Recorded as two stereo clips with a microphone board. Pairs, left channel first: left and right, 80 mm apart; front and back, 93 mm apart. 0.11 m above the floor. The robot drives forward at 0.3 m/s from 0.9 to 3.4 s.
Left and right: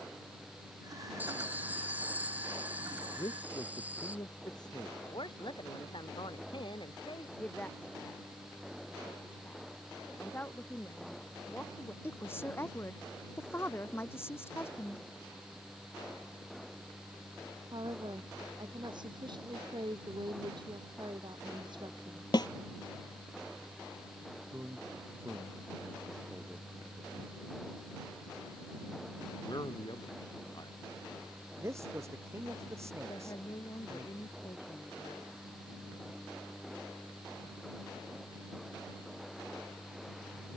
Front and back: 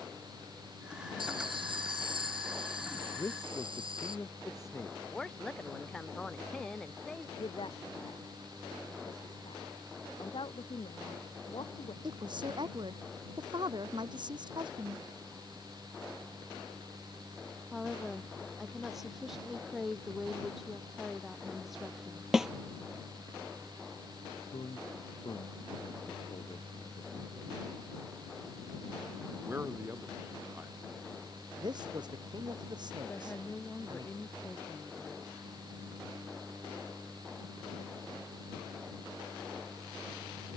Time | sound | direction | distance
1.2 | laughter | 160° right | ?
3.2 | a man speaking | 60° left | ?
5.0 | a woman speaking | 80° left | ?
7.4 | a woman speaking | 20° left | ?
12.0 | a woman speaking | 150° left | ?
17.7 | a woman speaking | 95° right | ?
22.3 | a snare drum | 95° left | ?
24.5 | a man speaking | 25° right | ?
29.4 | a man speaking | 115° left | ?
31.6 | a man speaking | 145° right | ?
33.1 | a woman speaking | 70° left | ?